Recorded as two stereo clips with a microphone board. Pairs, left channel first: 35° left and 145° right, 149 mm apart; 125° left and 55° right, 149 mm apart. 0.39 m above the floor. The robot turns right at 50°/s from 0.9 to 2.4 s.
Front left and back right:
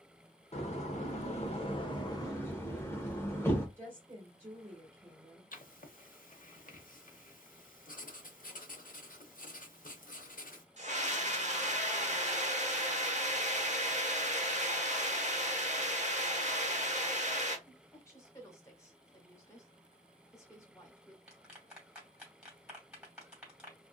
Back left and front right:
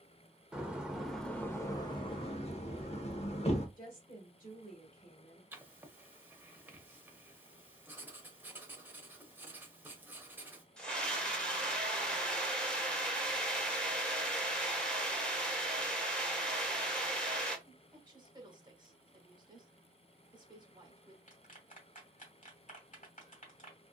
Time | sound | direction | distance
0.5 | a door slam | 25° left | 0.8 m
3.8 | a woman speaking | 145° left | 1.5 m
5.5 | writing | 20° left | 0.6 m
10.8 | a scream | 155° right | 1.3 m
17.7 | a woman speaking | 20° right | 1.4 m
21.3 | a clap | 140° left | 1.9 m